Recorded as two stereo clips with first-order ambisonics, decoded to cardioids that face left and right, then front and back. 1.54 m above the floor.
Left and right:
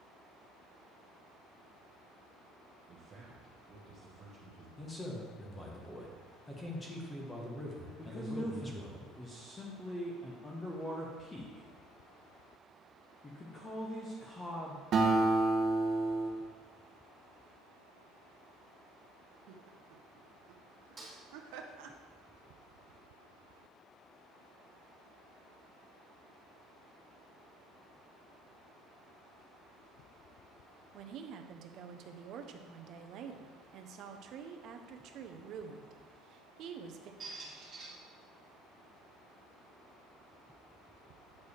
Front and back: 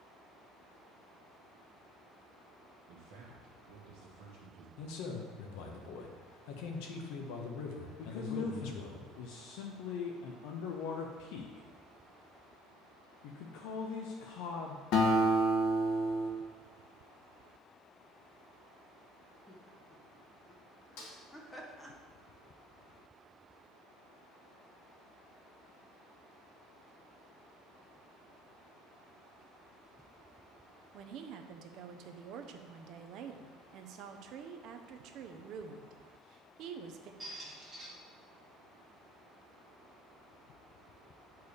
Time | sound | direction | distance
2.9 | a man speaking | 160° right | 1.2 m
4.8 | a man speaking | 10° left | 1.1 m
8.0 | a man speaking | 10° left | 0.6 m
14.9 | a guitar | 35° right | 1.0 m
19.5 | laughter | 80° right | 0.6 m
21.0 | a snare drum | 5° right | 2 m
30.9 | a woman speaking | 135° right | 0.6 m
37.2 | a squeak | 125° right | 1.6 m